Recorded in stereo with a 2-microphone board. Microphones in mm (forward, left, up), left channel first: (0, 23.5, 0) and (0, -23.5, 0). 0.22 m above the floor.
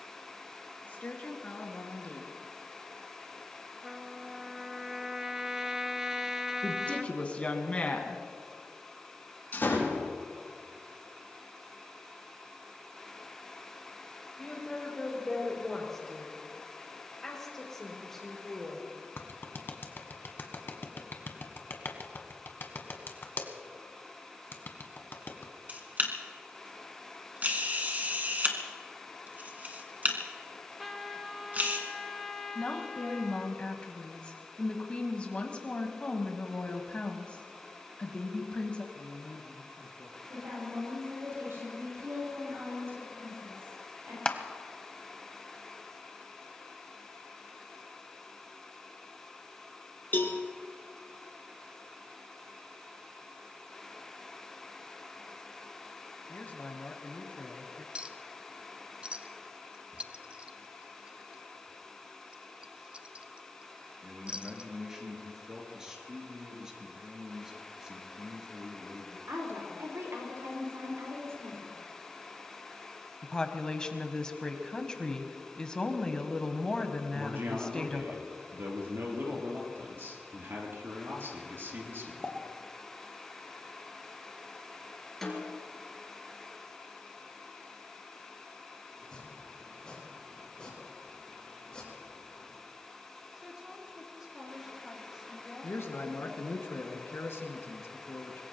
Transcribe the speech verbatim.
Sturgeon a la Normandy. Ridiculous young man! You had better go to bed at once, dear. Ask Dixon for some gruel. Not very long afterwards, when the Queen was once more at home in her royal palace, a baby princess with that momentary vision concealed from the eyes of the princess. And here's Weimar, a new trailer. In imagination, he felt the scrutiny of his companions as he painfully waited. I want every advertising sign out of this country. The population of this great country is only a little more than that Morgiana of the state of... Though with no little reluctance, and had a curiosity to see the supermarket. Here's Weimar, a new trailer, Paris Hilton's before return.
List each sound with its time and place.
0.9 s a woman speaking: 40° left (ahead or behind), 3 m
3.8 s a trumpet: 10° right (ahead or behind), 0.7 m
6.6 s a woman speaking: 25° left (ahead or behind), 2.0 m
9.5 s a door slam: 45° left (ahead or behind), 5.5 m
14.4 s a woman speaking: 5° left (ahead or behind), 6 m
19.2 s a clap: 50° left (ahead or behind), 1.6 m
25.7 s a camera shutter: 40° right (ahead or behind), 2 m
30.8 s a trumpet: centre (ahead or behind), 1.5 m
32.5 s a woman speaking: 25° left (ahead or behind), 1.5 m
38.9 s a man speaking: 55° left (ahead or behind), 2.5 m
40.3 s a woman speaking: 55° right (ahead or behind), 8 m
44.2 s crushing: 20° left (ahead or behind), 1.1 m
50.1 s a cowbell: 45° left (ahead or behind), 2.5 m
56.3 s a man speaking: 35° left (ahead or behind), 1.2 m
58.0 s a clink: 25° right (ahead or behind), 0.7 m
64.0 s a man speaking: 15° right (ahead or behind), 3.5 m
69.3 s a woman speaking: 75° right (ahead or behind), 5 m
73.2 s a woman speaking: 15° left (ahead or behind), 1.3 m
77.1 s a man speaking: 60° right (ahead or behind), 4 m
82.2 s a pop: 30° left (ahead or behind), 3 m
85.2 s a snare drum: 5° left (ahead or behind), 4 m
89.0 s chopping: 20° left (ahead or behind), 5 m
93.3 s a woman speaking: 10° right (ahead or behind), 4 m
95.6 s a man speaking: 60° left (ahead or behind), 2.5 m